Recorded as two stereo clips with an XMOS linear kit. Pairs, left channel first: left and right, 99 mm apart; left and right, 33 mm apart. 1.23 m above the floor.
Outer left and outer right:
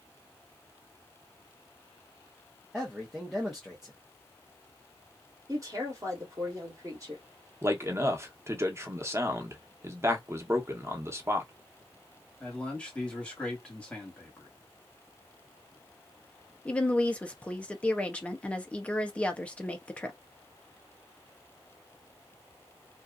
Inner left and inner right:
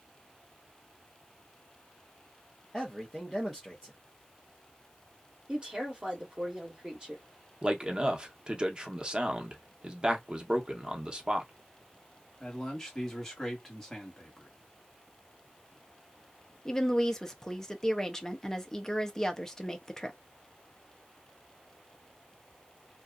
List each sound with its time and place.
2.7 s a man speaking: 5° right (ahead or behind), 0.8 m
5.5 s a woman speaking: 30° right (ahead or behind), 1.0 m
7.6 s a man speaking: 25° right (ahead or behind), 0.7 m
12.4 s a man speaking: 10° left (ahead or behind), 1.4 m
16.6 s a woman speaking: 15° left (ahead or behind), 0.6 m